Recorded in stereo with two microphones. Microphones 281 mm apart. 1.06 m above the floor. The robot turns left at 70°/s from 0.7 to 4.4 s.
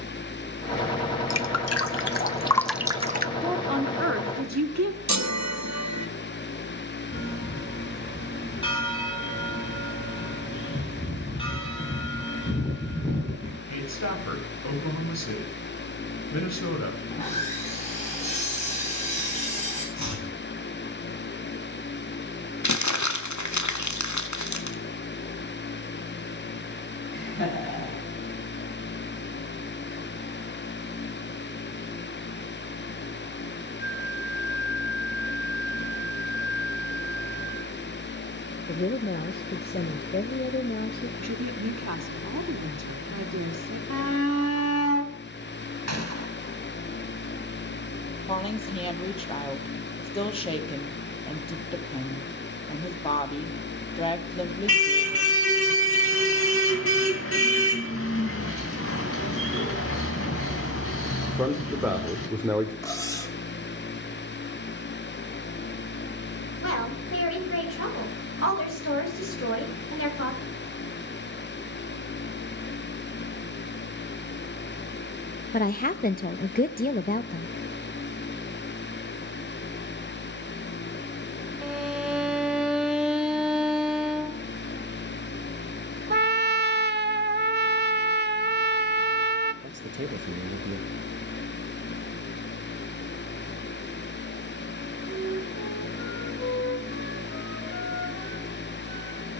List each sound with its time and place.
1.3 s dripping: 65° left (ahead or behind), 1.1 m; by 3.4 s 45° right (ahead or behind), 1.1 m
3.4 s a woman speaking: straight ahead, 2.5 m; by 5.0 s 70° right, 2.5 m
5.1 s a chime: 75° right (ahead or behind), 1.3 m
7.1 s a bell: 20° left (ahead or behind), 9 m
13.7 s a woman speaking: 70° left (ahead or behind), 5.5 m
17.1 s sawing: 25° left (ahead or behind), 8 m
20.0 s chopping: 75° left (ahead or behind), 9 m
22.6 s crumpling: 85° left, 2 m
27.1 s laughter: 40° left (ahead or behind), 8.5 m
33.8 s a flute: 35° left (ahead or behind), 4 m
38.7 s a woman speaking: 35° left (ahead or behind), 0.9 m
41.2 s a woman speaking: 65° right (ahead or behind), 2 m
43.9 s a shout: 55° left (ahead or behind), 4 m
45.9 s a gunshot: 65° right (ahead or behind), 2.5 m
48.3 s a woman speaking: 20° left (ahead or behind), 1.7 m
54.7 s a car horn: 50° left (ahead or behind), 3 m
61.3 s a man speaking: 5° right (ahead or behind), 3 m
62.8 s cutlery clinking: 10° left (ahead or behind), 2.5 m
66.6 s a woman speaking: 50° left (ahead or behind), 6 m
75.5 s a woman speaking: 30° left (ahead or behind), 0.9 m
81.6 s a violin: 5° right (ahead or behind), 1.2 m
86.1 s a trumpet: 35° right (ahead or behind), 1.0 m
89.6 s a man speaking: 40° right (ahead or behind), 1.4 m
95.0 s a flute: 50° left (ahead or behind), 9.5 m